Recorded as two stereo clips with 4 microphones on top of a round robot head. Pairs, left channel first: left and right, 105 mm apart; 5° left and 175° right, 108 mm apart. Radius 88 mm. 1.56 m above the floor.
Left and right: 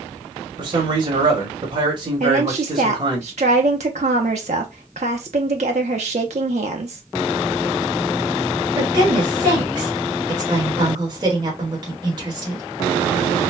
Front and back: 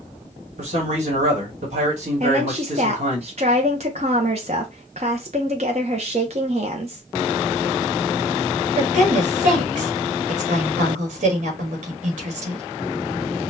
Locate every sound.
0.6 s a man speaking: 145° right, 1.7 m
2.2 s a woman speaking: 130° right, 0.7 m
8.8 s a woman speaking: 150° right, 1.5 m